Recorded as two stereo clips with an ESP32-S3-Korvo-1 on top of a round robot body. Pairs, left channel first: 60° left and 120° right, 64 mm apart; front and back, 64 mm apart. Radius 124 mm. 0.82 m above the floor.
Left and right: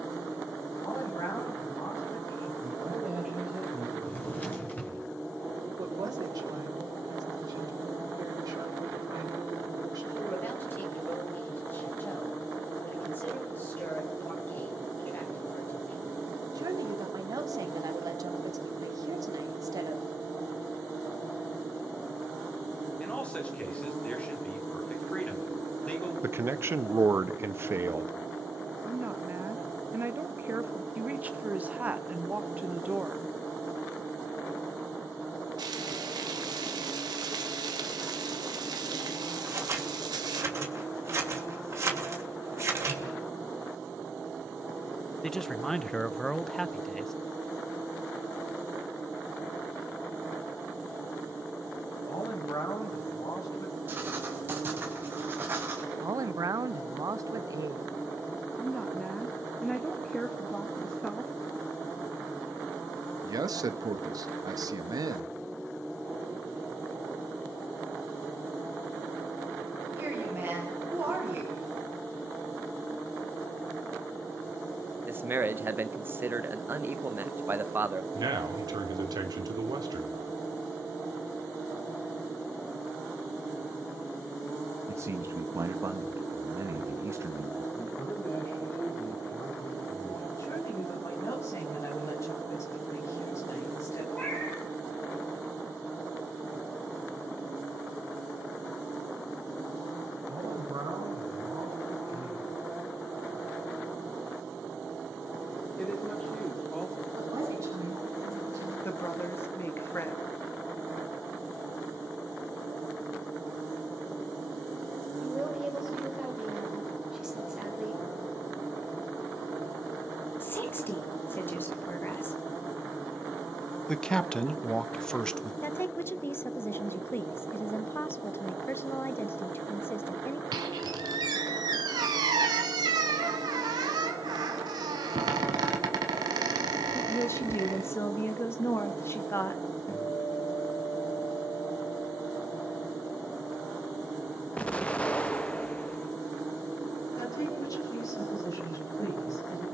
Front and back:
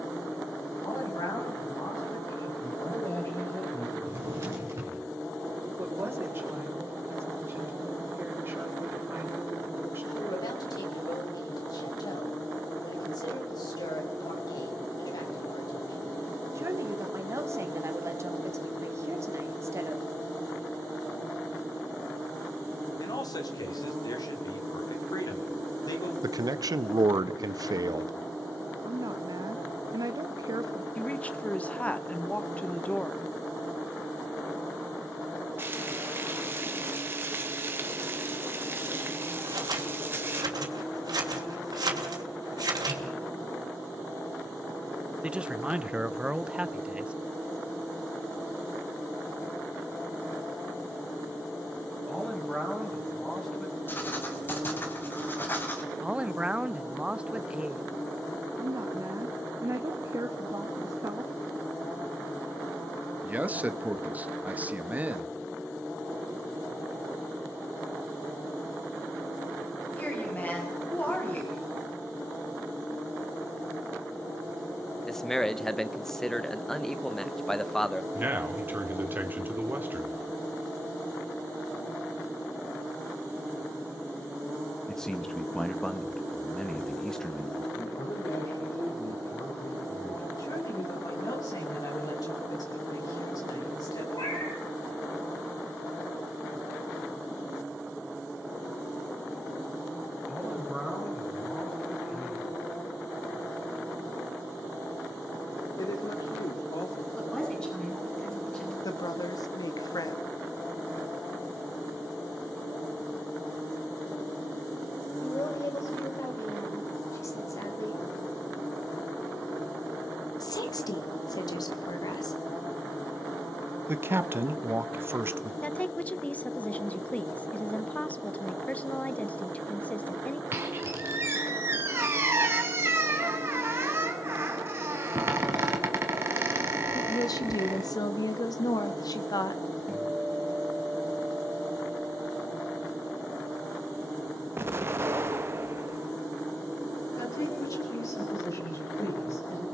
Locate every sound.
0.8 s a man speaking: 30° left, 6.5 m; by 2.5 s 25° left, 7 m
2.6 s a man speaking: 45° right, 5 m
4.0 s a drawer: 125° left, 3.5 m
5.8 s a woman speaking: 130° right, 4 m
10.1 s a woman speaking: straight ahead, 5.5 m
16.6 s a woman speaking: 135° right, 2.5 m
23.0 s a man speaking: 10° right, 3 m
26.2 s a man speaking: 170° right, 0.8 m
28.9 s a woman speaking: 170° right, 1.3 m
30.9 s a woman speaking: 60° right, 1.3 m
35.6 s frying: 125° right, 1.6 m
39.4 s scissors: 165° right, 3 m
45.2 s a man speaking: 135° left, 0.9 m
52.1 s a man speaking: 85° left, 5.5 m
53.9 s writing: 60° right, 3 m
56.0 s a man speaking: 110° right, 0.6 m
58.6 s a woman speaking: 140° left, 1.5 m
63.2 s a man speaking: 115° right, 1.2 m
70.0 s a woman speaking: 65° right, 5.5 m
75.1 s a man speaking: 80° right, 1.1 m
78.1 s a man speaking: 120° right, 2.5 m
84.9 s a man speaking: 80° right, 1.3 m
87.8 s a man speaking: 10° left, 6.5 m
90.4 s a woman speaking: 20° left, 8.5 m
94.1 s a cat meowing: 5° right, 4.5 m
100.3 s a man speaking: 80° right, 8 m
105.8 s a woman speaking: 15° right, 2.5 m
107.2 s a woman speaking: 75° right, 10 m
108.8 s a woman speaking: 10° left, 1.3 m
115.2 s a woman speaking: 40° right, 4 m
120.4 s a woman speaking: 5° left, 2.5 m
123.9 s a man speaking: 135° left, 1.1 m
125.6 s a woman speaking: 50° left, 1.0 m
130.5 s a squeak: 130° right, 1.3 m
136.9 s a woman speaking: 15° left, 1.6 m
139.9 s a guitar: 100° left, 0.7 m
144.6 s an explosion: 130° left, 1.0 m
147.2 s a woman speaking: 30° left, 9.5 m